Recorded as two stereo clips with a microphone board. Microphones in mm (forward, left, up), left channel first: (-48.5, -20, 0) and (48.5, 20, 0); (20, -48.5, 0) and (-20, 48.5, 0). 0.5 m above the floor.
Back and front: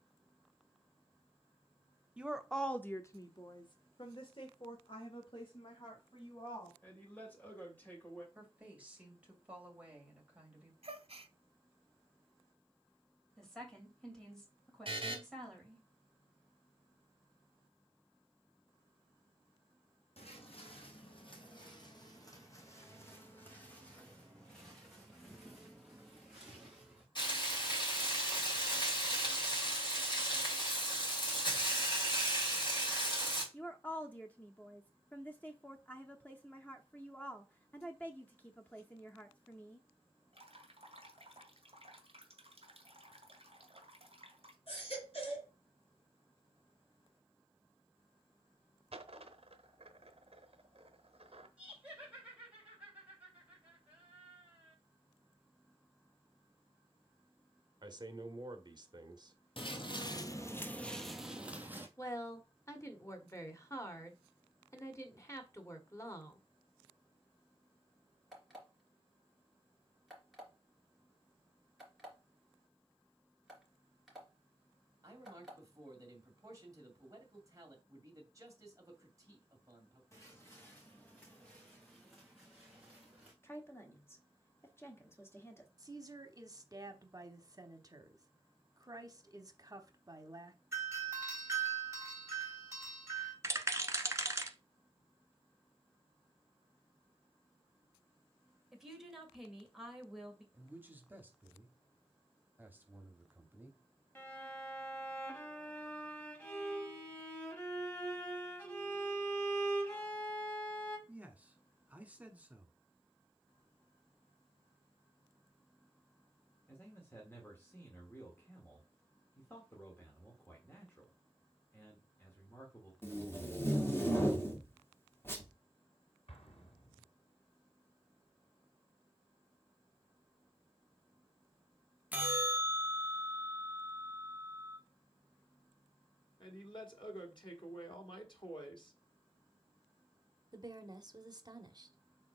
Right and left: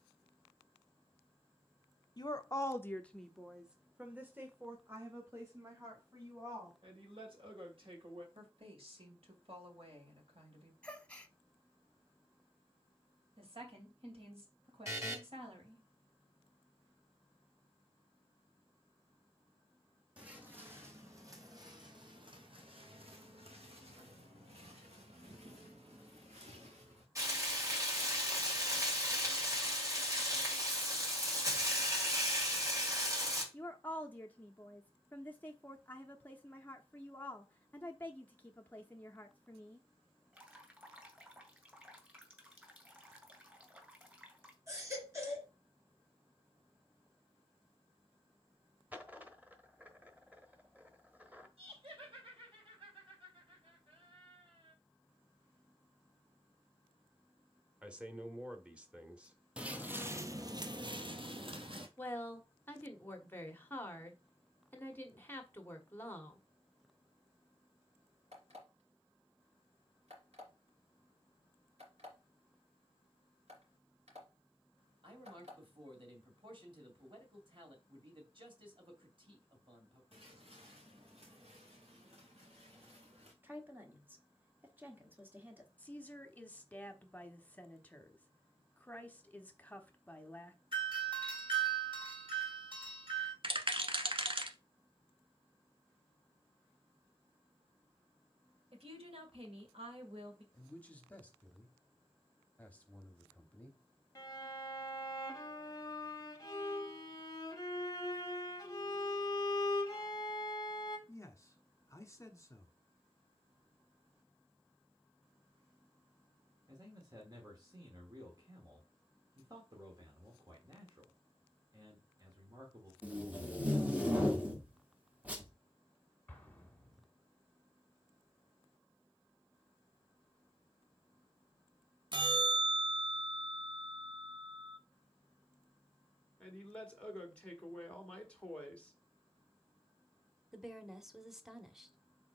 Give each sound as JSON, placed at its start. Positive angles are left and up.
{"t": 2.2, "sound": "a woman speaking", "azimuth_deg": -50, "distance_m": 0.8}
{"t": 6.8, "sound": "a man speaking", "azimuth_deg": 130, "distance_m": 2.5}
{"t": 8.3, "sound": "a woman speaking", "azimuth_deg": 100, "distance_m": 2.5}
{"t": 10.8, "sound": "a gasp", "azimuth_deg": 10, "distance_m": 0.7}
{"t": 13.4, "sound": "a woman speaking", "azimuth_deg": 120, "distance_m": 3.0}
{"t": 14.8, "sound": "a buzzer", "azimuth_deg": 50, "distance_m": 2.5}
{"t": 20.2, "sound": "footsteps", "azimuth_deg": -170, "distance_m": 1.7}
{"t": 27.1, "sound": "frying", "azimuth_deg": 170, "distance_m": 2.5}
{"t": 33.5, "sound": "a woman speaking", "azimuth_deg": -110, "distance_m": 0.7}
{"t": 40.3, "sound": "dripping", "azimuth_deg": 35, "distance_m": 1.9}
{"t": 44.7, "sound": "a baby crying", "azimuth_deg": 175, "distance_m": 2.5}
{"t": 48.9, "sound": "a dropped coin", "azimuth_deg": 35, "distance_m": 1.0}
{"t": 51.6, "sound": "laughter", "azimuth_deg": 100, "distance_m": 3.0}
{"t": 57.8, "sound": "a man speaking", "azimuth_deg": 40, "distance_m": 1.0}
{"t": 59.6, "sound": "footsteps", "azimuth_deg": -170, "distance_m": 0.8}
{"t": 62.0, "sound": "a woman speaking", "azimuth_deg": -120, "distance_m": 1.2}
{"t": 68.3, "sound": "an alarm clock", "azimuth_deg": 110, "distance_m": 3.0}
{"t": 75.0, "sound": "a man speaking", "azimuth_deg": 80, "distance_m": 2.0}
{"t": 80.1, "sound": "footsteps", "azimuth_deg": 140, "distance_m": 2.5}
{"t": 83.4, "sound": "a woman speaking", "azimuth_deg": 165, "distance_m": 1.4}
{"t": 85.8, "sound": "a woman speaking", "azimuth_deg": 0, "distance_m": 1.0}
{"t": 90.7, "sound": "a doorbell", "azimuth_deg": 85, "distance_m": 3.0}
{"t": 93.4, "sound": "a rattle", "azimuth_deg": 85, "distance_m": 0.8}
{"t": 98.7, "sound": "a woman speaking", "azimuth_deg": 110, "distance_m": 1.9}
{"t": 100.5, "sound": "a man speaking", "azimuth_deg": -15, "distance_m": 1.1}
{"t": 104.2, "sound": "a violin", "azimuth_deg": -100, "distance_m": 1.4}
{"t": 111.1, "sound": "a man speaking", "azimuth_deg": -40, "distance_m": 1.1}
{"t": 116.7, "sound": "a man speaking", "azimuth_deg": 145, "distance_m": 1.5}
{"t": 123.0, "sound": "tape being pulled", "azimuth_deg": 170, "distance_m": 1.4}
{"t": 126.3, "sound": "an explosion", "azimuth_deg": -140, "distance_m": 1.5}
{"t": 132.1, "sound": "a bell", "azimuth_deg": 95, "distance_m": 0.6}
{"t": 136.4, "sound": "a man speaking", "azimuth_deg": -145, "distance_m": 1.6}
{"t": 140.5, "sound": "a woman speaking", "azimuth_deg": 30, "distance_m": 0.9}